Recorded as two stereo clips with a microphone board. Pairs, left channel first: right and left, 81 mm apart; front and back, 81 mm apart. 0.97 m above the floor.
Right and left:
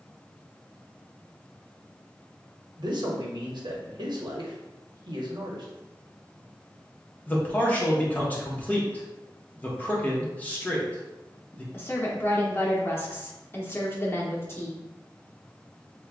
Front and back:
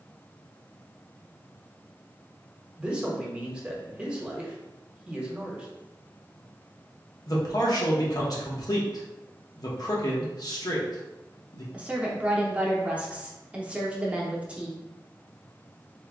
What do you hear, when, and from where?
2.8 s a man speaking: 100° left, 1.0 m
7.3 s a man speaking: 25° right, 0.9 m
11.7 s a woman speaking: 120° right, 0.7 m